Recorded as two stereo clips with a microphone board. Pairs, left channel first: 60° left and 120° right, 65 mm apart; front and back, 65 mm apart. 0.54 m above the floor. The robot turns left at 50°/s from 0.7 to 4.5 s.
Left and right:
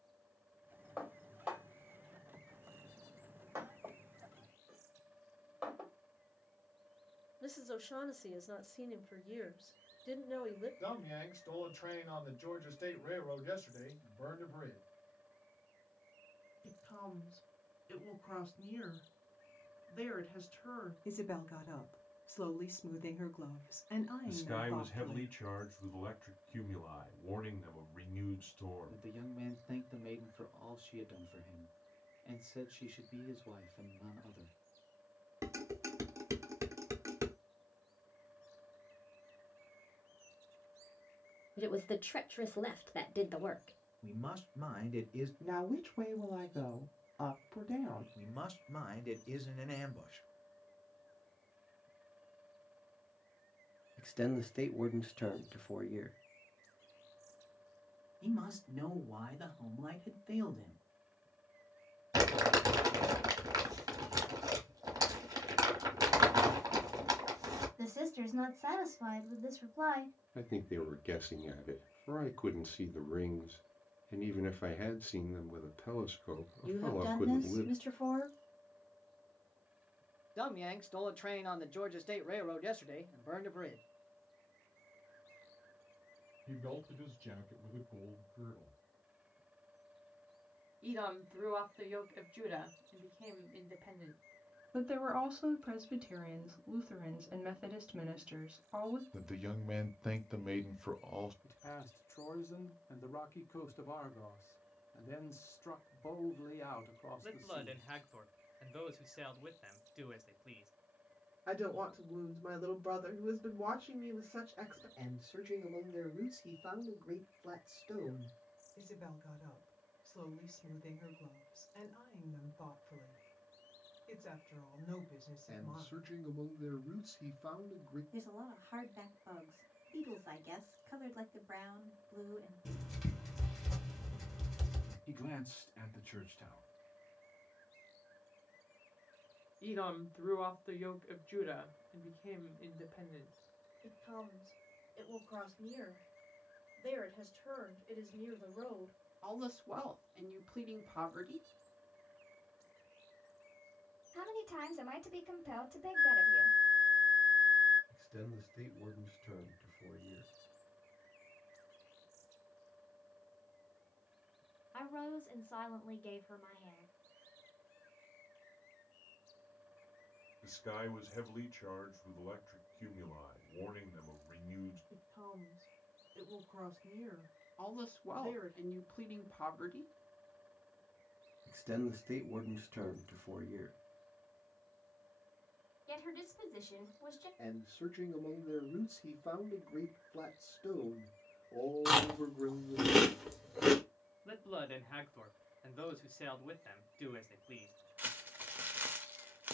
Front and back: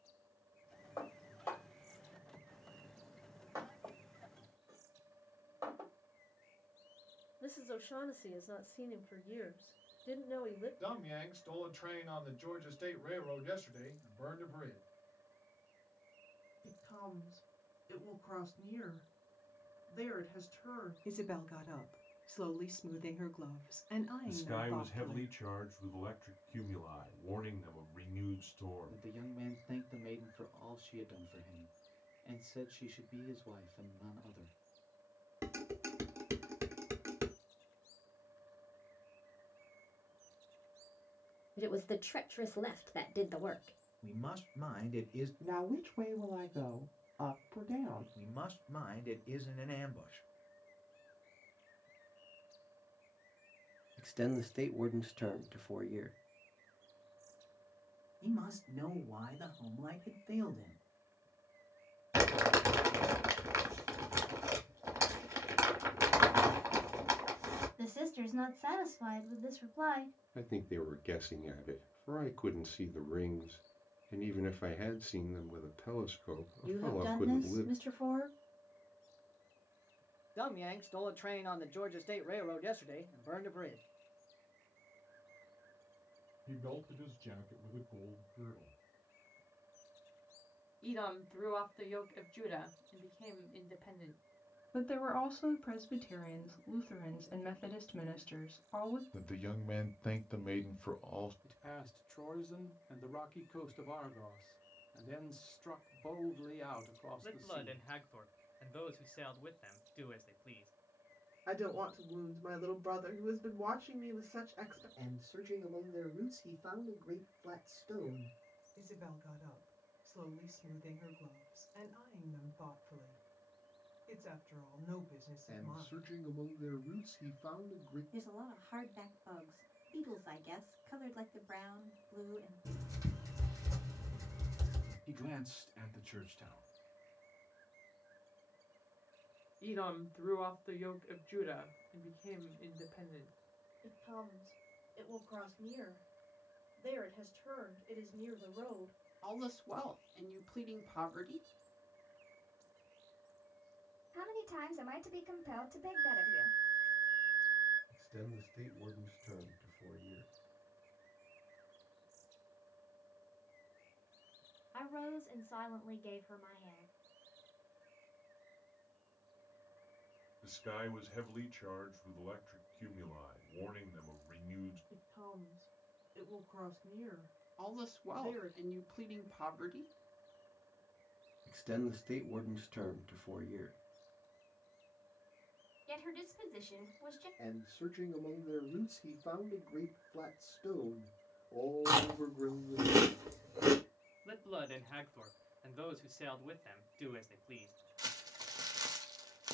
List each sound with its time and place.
1.0 s dishes clattering: 25° right, 1.9 m; by 5.9 s 160° left, 1.9 m
7.4 s a woman speaking: 30° right, 0.7 m
10.8 s a man speaking: 85° left, 1.8 m
16.6 s a woman speaking: straight ahead, 1.5 m
21.1 s a woman speaking: 55° left, 0.7 m
24.3 s a man speaking: 5° left, 1.6 m
28.9 s a man speaking: 160° right, 1.0 m
35.4 s dishes clattering: 145° right, 0.6 m
41.6 s a woman speaking: 15° left, 0.7 m
44.0 s a man speaking: 85° right, 0.6 m
45.4 s a woman speaking: 150° left, 0.8 m
48.1 s a man speaking: 20° right, 0.7 m
54.0 s a man speaking: 115° left, 0.6 m
58.2 s a man speaking: 165° left, 1.6 m
62.1 s crumpling: 140° right, 1.1 m
67.8 s a woman speaking: 140° right, 1.2 m
70.3 s a man speaking: 30° left, 0.8 m
76.6 s a woman speaking: 130° left, 1.5 m
80.4 s a man speaking: straight ahead, 0.7 m
86.5 s a man speaking: 175° left, 1.6 m
90.8 s a woman speaking: 70° right, 0.9 m
94.7 s a woman speaking: 60° right, 0.8 m
99.1 s a man speaking: 55° right, 0.7 m
101.4 s a man speaking: 75° left, 0.8 m
107.2 s a man speaking: 50° right, 0.7 m
111.5 s a woman speaking: 175° left, 1.5 m
115.0 s a man speaking: 165° left, 1.8 m
118.8 s a woman speaking: 135° left, 1.6 m
125.5 s a man speaking: 40° right, 1.3 m
128.1 s a woman speaking: 150° right, 1.6 m
132.7 s writing: 150° left, 1.9 m
135.1 s a man speaking: 110° left, 1.0 m
139.6 s a woman speaking: 25° left, 0.7 m
143.8 s a woman speaking: 155° left, 2 m
149.2 s a woman speaking: 90° right, 0.9 m
154.1 s a woman speaking: 150° left, 2 m
155.9 s a flute: 155° left, 2 m
157.9 s a man speaking: 150° left, 2 m
164.7 s a woman speaking: 15° left, 0.9 m
170.4 s a man speaking: 85° left, 1.6 m
174.9 s a woman speaking: 145° right, 1.6 m
177.6 s a woman speaking: 105° left, 0.7 m
181.5 s a man speaking: 130° right, 1.3 m
185.9 s a woman speaking: 75° left, 2 m
187.4 s a man speaking: 30° left, 0.8 m
191.8 s chewing: 155° left, 0.7 m
194.2 s a man speaking: 110° left, 0.9 m
198.0 s crumpling: straight behind, 0.6 m